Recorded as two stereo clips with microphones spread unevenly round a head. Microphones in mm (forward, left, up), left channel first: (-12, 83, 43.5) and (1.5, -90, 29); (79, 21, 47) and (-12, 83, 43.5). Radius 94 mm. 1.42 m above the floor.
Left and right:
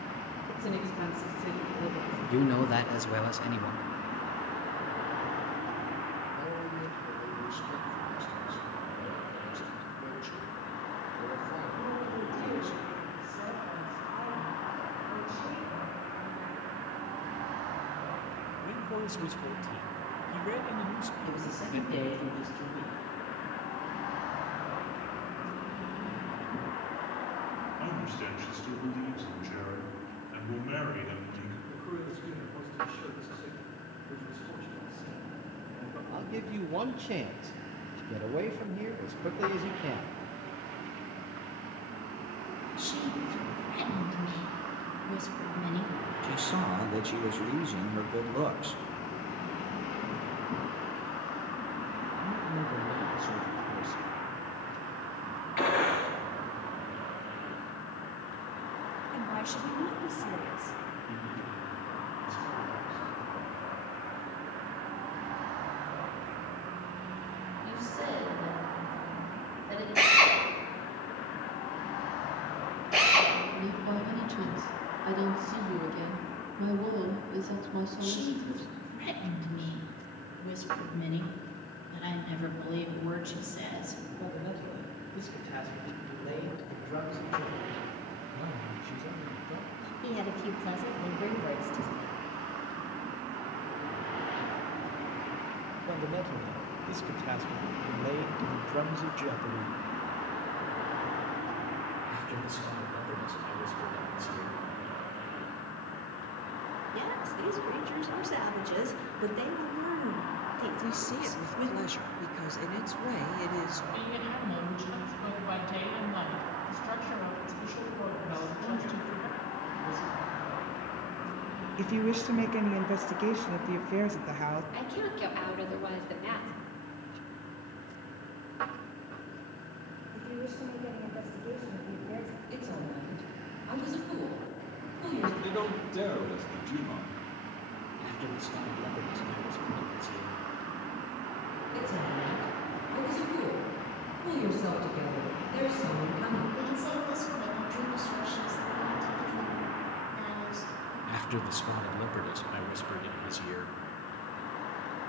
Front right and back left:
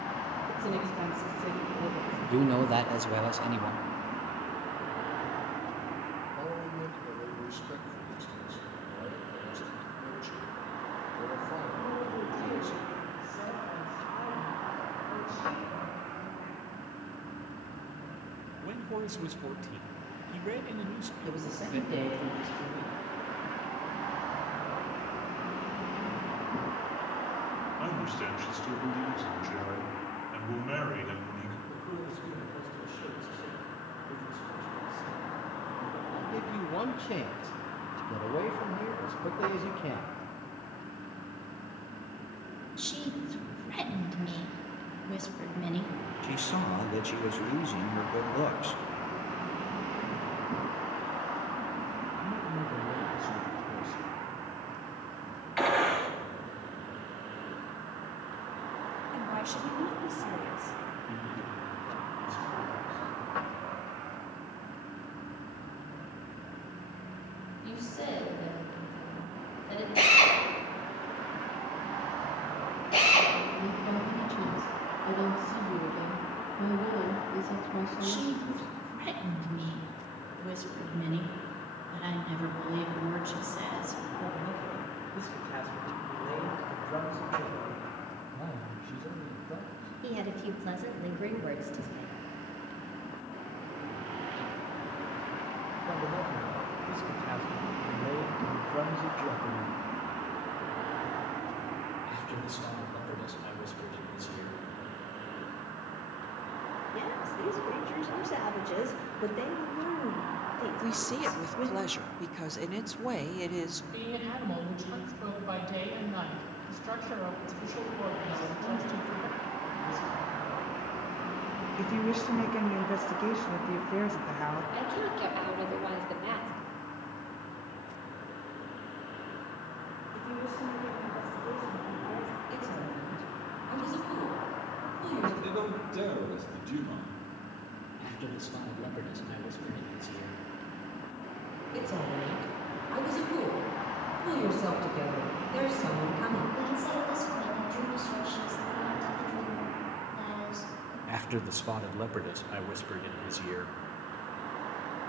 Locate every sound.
0.5 s a woman speaking: 120° left, 2 m
2.3 s a man speaking: 110° left, 0.6 m
6.3 s a man speaking: 85° left, 2.5 m
11.7 s a woman speaking: 35° right, 3.5 m
18.6 s a man speaking: 140° left, 0.8 m
21.2 s a man speaking: 95° left, 2 m
27.8 s a man speaking: 60° left, 3.5 m
31.7 s a man speaking: 10° left, 4 m
36.1 s a man speaking: 55° right, 0.6 m
42.8 s a woman speaking: 50° left, 2.5 m
46.2 s a man speaking: 20° right, 0.8 m
52.2 s a man speaking: 150° right, 0.8 m
55.6 s a gunshot: 55° left, 4.5 m
59.1 s a woman speaking: 145° left, 1.2 m
61.1 s a man speaking: 75° left, 3 m
67.6 s a woman speaking: 10° right, 8.5 m
70.0 s a drill: straight ahead, 8.5 m
73.5 s a woman speaking: 70° right, 1.8 m
78.0 s a woman speaking: 75° left, 3.5 m
84.2 s a man speaking: 35° left, 4.5 m
88.3 s a man speaking: 110° right, 1.2 m
90.0 s a woman speaking: 150° left, 1.2 m
95.9 s a man speaking: 135° right, 0.8 m
102.1 s a man speaking: 5° right, 5.5 m
106.9 s a woman speaking: 80° right, 1.3 m
110.8 s a woman speaking: 55° left, 0.7 m
113.9 s a woman speaking: 90° left, 5.5 m
118.3 s a woman speaking: 20° left, 6.5 m
121.8 s a woman speaking: 120° right, 0.6 m
124.7 s a woman speaking: 110° left, 3.5 m
130.1 s a woman speaking: 10° right, 1.4 m
132.5 s a woman speaking: 25° right, 7.5 m
135.4 s a man speaking: 170° left, 1.6 m
138.0 s a man speaking: 30° right, 3 m
141.7 s a woman speaking: 60° left, 6 m
146.6 s a woman speaking: 5° left, 6.5 m
151.1 s a man speaking: 75° left, 1.0 m